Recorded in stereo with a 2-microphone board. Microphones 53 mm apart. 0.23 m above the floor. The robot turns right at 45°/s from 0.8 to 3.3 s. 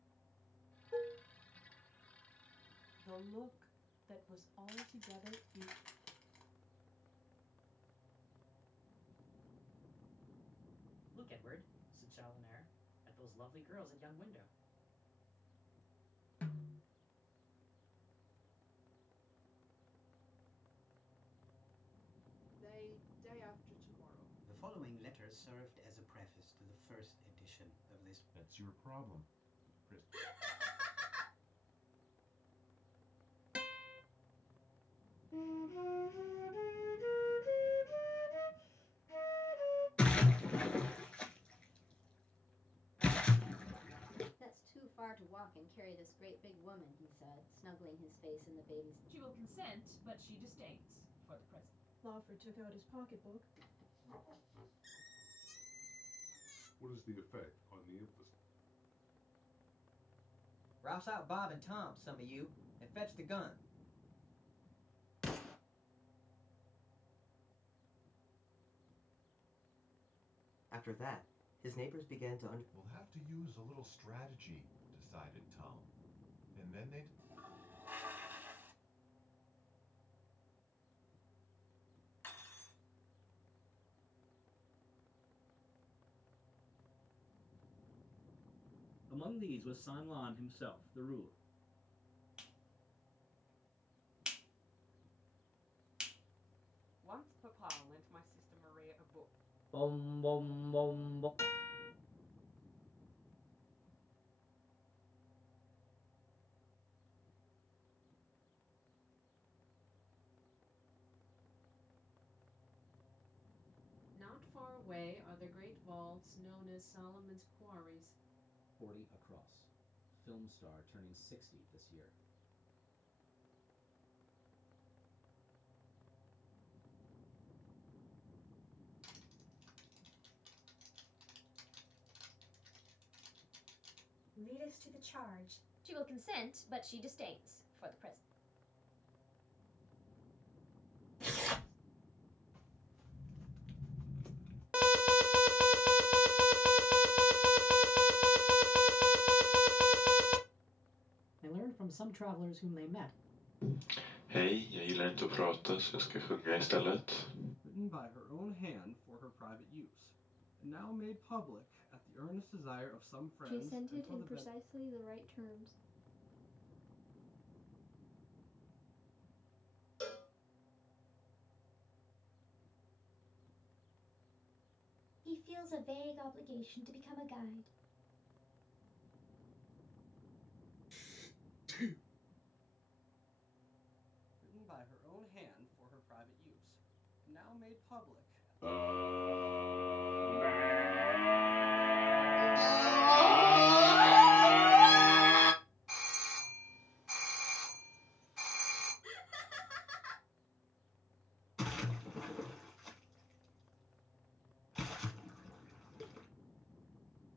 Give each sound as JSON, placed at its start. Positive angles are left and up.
{"t": 0.9, "sound": "dishes clattering", "side_deg": -40, "distance_m": 1.5}
{"t": 3.0, "sound": "a woman speaking", "side_deg": -10, "distance_m": 1.0}
{"t": 4.7, "sound": "keys jangling", "side_deg": 20, "distance_m": 1.0}
{"t": 11.1, "sound": "a man speaking", "side_deg": 30, "distance_m": 1.8}
{"t": 16.4, "sound": "a snare drum", "side_deg": 30, "distance_m": 1.1}
{"t": 22.6, "sound": "a woman speaking", "side_deg": 20, "distance_m": 2.5}
{"t": 24.4, "sound": "a man speaking", "side_deg": -10, "distance_m": 1.3}
{"t": 28.3, "sound": "a man speaking", "side_deg": -35, "distance_m": 1.5}
{"t": 30.1, "sound": "laughter", "side_deg": -20, "distance_m": 2.5}
{"t": 33.5, "sound": "a guitar", "side_deg": -25, "distance_m": 0.8}
{"t": 35.3, "sound": "a flute", "side_deg": 85, "distance_m": 1.0}
{"t": 40.0, "sound": "a splash", "side_deg": 20, "distance_m": 0.7}
{"t": 44.4, "sound": "a woman speaking", "side_deg": 30, "distance_m": 1.6}
{"t": 49.1, "sound": "a woman speaking", "side_deg": -35, "distance_m": 1.8}
{"t": 52.0, "sound": "a woman speaking", "side_deg": -35, "distance_m": 1.5}
{"t": 53.6, "sound": "a squeak", "side_deg": 0, "distance_m": 0.9}
{"t": 56.8, "sound": "a man speaking", "side_deg": 45, "distance_m": 1.3}
{"t": 60.8, "sound": "a man speaking", "side_deg": 20, "distance_m": 1.2}
{"t": 65.2, "sound": "an explosion", "side_deg": 10, "distance_m": 1.5}
{"t": 70.7, "sound": "a man speaking", "side_deg": 35, "distance_m": 1.5}
{"t": 72.7, "sound": "a man speaking", "side_deg": -25, "distance_m": 1.5}
{"t": 77.2, "sound": "a toilet flushing", "side_deg": -45, "distance_m": 0.5}
{"t": 82.2, "sound": "cutlery clinking", "side_deg": 45, "distance_m": 1.8}
{"t": 89.1, "sound": "a man speaking", "side_deg": 30, "distance_m": 2.5}
{"t": 92.4, "sound": "a clap", "side_deg": -20, "distance_m": 0.7}
{"t": 97.0, "sound": "a woman speaking", "side_deg": -20, "distance_m": 1.0}
{"t": 99.7, "sound": "singing", "side_deg": 40, "distance_m": 0.6}
{"t": 101.4, "sound": "a guitar", "side_deg": 60, "distance_m": 1.4}
{"t": 114.2, "sound": "a woman speaking", "side_deg": -5, "distance_m": 1.7}
{"t": 118.8, "sound": "a man speaking", "side_deg": 40, "distance_m": 2.0}
{"t": 129.0, "sound": "crushing", "side_deg": -20, "distance_m": 1.6}
{"t": 134.4, "sound": "a woman speaking", "side_deg": 20, "distance_m": 3.0}
{"t": 135.8, "sound": "a woman speaking", "side_deg": -20, "distance_m": 1.1}
{"t": 141.2, "sound": "tearing paper", "side_deg": 10, "distance_m": 2.5}
{"t": 142.5, "sound": "footsteps", "side_deg": -20, "distance_m": 1.2}
{"t": 144.7, "sound": "an alarm", "side_deg": -30, "distance_m": 0.7}
{"t": 151.4, "sound": "a man speaking", "side_deg": 15, "distance_m": 1.8}
{"t": 153.6, "sound": "singing", "side_deg": 35, "distance_m": 2.0}
{"t": 157.6, "sound": "a man speaking", "side_deg": 35, "distance_m": 2.5}
{"t": 163.4, "sound": "a woman speaking", "side_deg": -20, "distance_m": 1.1}
{"t": 170.0, "sound": "a cowbell", "side_deg": 20, "distance_m": 1.6}
{"t": 175.2, "sound": "a woman speaking", "side_deg": 20, "distance_m": 1.5}
{"t": 180.9, "sound": "breathing", "side_deg": 0, "distance_m": 1.2}
{"t": 184.4, "sound": "a man speaking", "side_deg": 0, "distance_m": 1.0}
{"t": 188.6, "sound": "a scream", "side_deg": 40, "distance_m": 1.6}
{"t": 195.9, "sound": "a doorbell", "side_deg": -5, "distance_m": 2.5}
{"t": 199.0, "sound": "laughter", "side_deg": 25, "distance_m": 3.0}
{"t": 201.6, "sound": "a splash", "side_deg": 0, "distance_m": 1.1}